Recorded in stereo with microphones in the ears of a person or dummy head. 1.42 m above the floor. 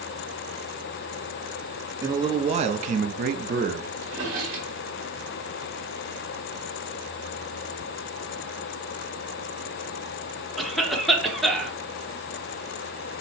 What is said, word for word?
In a little while came a great bird.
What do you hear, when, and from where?
2.0 s a man speaking: 25° right (ahead or behind), 0.8 m; by 3.9 s 35° right (ahead or behind), 0.7 m
4.0 s a drawer: 40° right (ahead or behind), 1.3 m
10.6 s a cough: centre (ahead or behind), 0.9 m